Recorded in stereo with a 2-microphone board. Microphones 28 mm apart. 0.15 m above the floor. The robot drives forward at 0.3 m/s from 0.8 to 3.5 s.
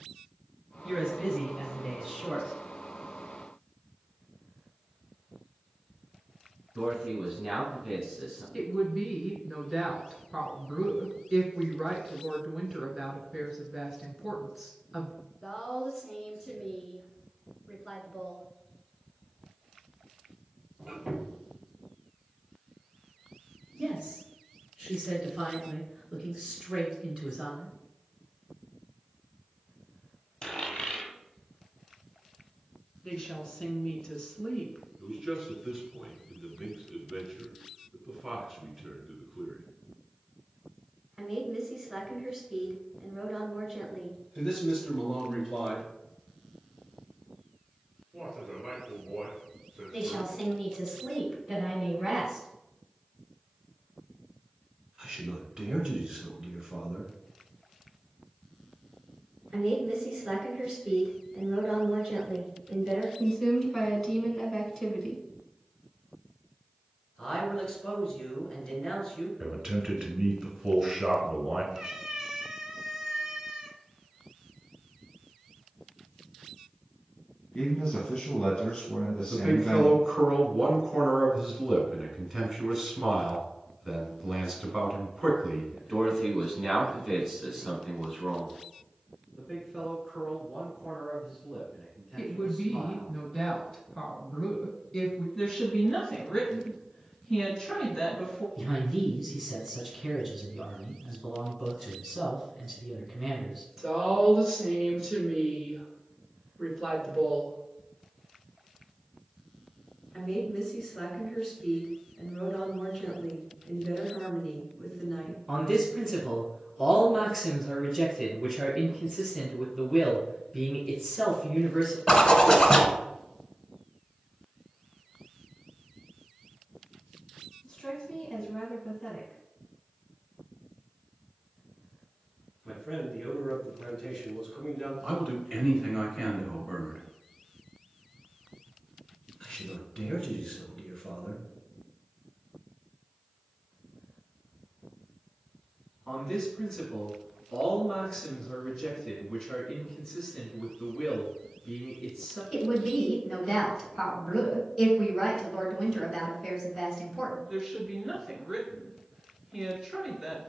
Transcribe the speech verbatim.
You're as busy as the day is short. Dorothy was now prepared to listen. It would be, no doubt, parbleu, if we write to Lord de Winter about affairs of vast importance. Of all the same to me, replied the bull. Yes, she said defiantly, looking straight into his eye. They shall sing me to sleep. It was just at this point in the Minx adventure that the fox returned to the clearing. I made Missy slacken her speed and rode on more gently. To this Mister Malone replied, "What a delightful boy." They shall sing me to sleep, that I may rest. I should not dare to do so, dear father. I made Missy slacken her speed and rode on more gently, in better consumed by a demon of activity. I will expose you and denounce you. Have attempted to meet the full shock of a lion. Even his official letters were in the, the same The big vein. Fellow curled one corner of his lip in a contemptuous smile, then glanced about him quickly. Dorothy was now convinced that something was wrong. The big fellow curled one corner of his lip in a contemptuous smile. It would be, smile. No doubt, parbleu, if we, there should be nothing written. He had tried that before. Behind these, he set such carriages of the army as belonged both to himself and to the other commanders. It's all the same to me, replied the bull. I made Missy slacken her speed and rode on more gently, in better harmony with the night. On this principle, all maxims are rejected which are inconsistent with the will being itself universal. It strikes me as rather pathetic. My friend, the owner of the plantation, was coming down. I will do anything I can to help Bernard. I should not dare to do so, dear father. On this principle, all maxims are rejected which are inconsistent with the will being itself. It would be, no doubt, parbleu, if we write to Lord de Winter about affairs of vast importance. There should be nothing written. He had tried that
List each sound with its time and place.
0.8 s a man speaking: 15° right (ahead or behind), 1.3 m
6.8 s a man speaking: 35° right (ahead or behind), 1.9 m
8.5 s a woman speaking: 10° right (ahead or behind), 1.2 m
15.4 s a woman speaking: 5° right (ahead or behind), 1.2 m
20.8 s a squeak: 30° right (ahead or behind), 1.9 m
23.7 s a woman speaking: 25° right (ahead or behind), 1.8 m
30.4 s a dropped coin: 35° left (ahead or behind), 1.2 m
33.0 s a woman speaking: 30° left (ahead or behind), 1.4 m
35.0 s a man speaking: 30° right (ahead or behind), 1.5 m
41.2 s a woman speaking: 30° right (ahead or behind), 1.5 m
44.4 s a man speaking: 5° left (ahead or behind), 1.8 m
48.1 s a man speaking: 30° right (ahead or behind), 1.8 m
49.9 s a woman speaking: 10° right (ahead or behind), 1.4 m
55.0 s a man speaking: 25° right (ahead or behind), 1.6 m
59.5 s a woman speaking: 45° right (ahead or behind), 1.9 m
63.2 s a woman speaking: 5° left (ahead or behind), 1.1 m
67.2 s a man speaking: 20° left (ahead or behind), 1.6 m
69.4 s a man speaking: 30° right (ahead or behind), 1.3 m
71.8 s a cat meowing: 25° right (ahead or behind), 0.6 m
77.5 s a man speaking: 35° left (ahead or behind), 1.9 m
79.3 s a man speaking: 20° right (ahead or behind), 1.1 m
85.9 s a man speaking: 15° right (ahead or behind), 1.0 m
89.4 s a man speaking: centre (ahead or behind), 1.4 m
92.2 s a woman speaking: 20° left (ahead or behind), 1.2 m
95.3 s a woman speaking: 15° left (ahead or behind), 1.7 m
98.6 s a man speaking: 15° right (ahead or behind), 1.5 m
103.8 s a woman speaking: 5° right (ahead or behind), 1.8 m
110.1 s a woman speaking: 10° left (ahead or behind), 1.9 m
115.5 s a man speaking: 5° right (ahead or behind), 1.5 m
122.1 s a zipper: 30° left (ahead or behind), 0.6 m
127.6 s a woman speaking: 15° left (ahead or behind), 1.1 m
132.7 s a man speaking: 5° left (ahead or behind), 2 m
135.0 s a man speaking: 20° right (ahead or behind), 1.4 m
139.4 s a man speaking: 20° left (ahead or behind), 1.6 m
146.1 s a man speaking: 15° left (ahead or behind), 1.7 m
152.5 s a woman speaking: 5° right (ahead or behind), 1.7 m
157.5 s a woman speaking: 5° right (ahead or behind), 1.3 m